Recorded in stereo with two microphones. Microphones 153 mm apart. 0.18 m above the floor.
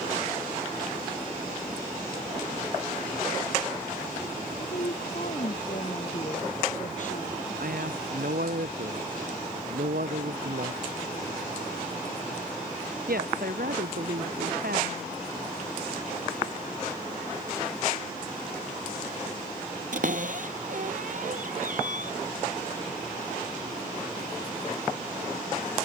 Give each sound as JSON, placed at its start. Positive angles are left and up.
{"t": 4.6, "sound": "a woman speaking", "side_deg": 55}
{"t": 7.6, "sound": "a man speaking", "side_deg": -75}
{"t": 13.1, "sound": "a woman speaking", "side_deg": -75}
{"t": 19.9, "sound": "a cupboard door", "side_deg": -60}